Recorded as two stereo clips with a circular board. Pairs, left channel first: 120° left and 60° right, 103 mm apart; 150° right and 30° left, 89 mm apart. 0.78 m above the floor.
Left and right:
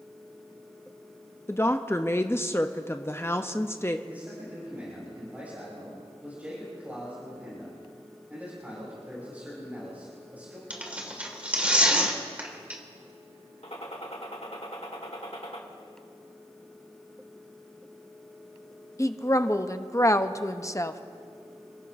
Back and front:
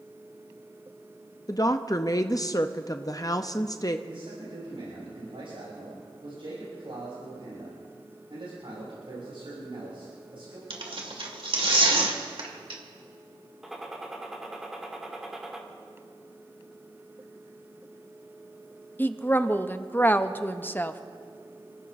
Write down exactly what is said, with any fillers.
The doctor made the circuit of the house and stated, "The second in command and vice admiral was Jacob Claus Lopenda, and as pilot there was a certain Melis, a skillful..." He grumbled and growled to himself.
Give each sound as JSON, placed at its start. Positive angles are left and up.
{"t": 1.5, "sound": "a woman speaking", "azimuth_deg": 180, "distance_m": 0.5}
{"t": 4.1, "sound": "a man speaking", "azimuth_deg": 15, "distance_m": 6.0}
{"t": 10.7, "sound": "tearing paper", "azimuth_deg": 15, "distance_m": 1.8}
{"t": 13.6, "sound": "a gunshot", "azimuth_deg": 115, "distance_m": 2.0}
{"t": 19.0, "sound": "a woman speaking", "azimuth_deg": 155, "distance_m": 0.6}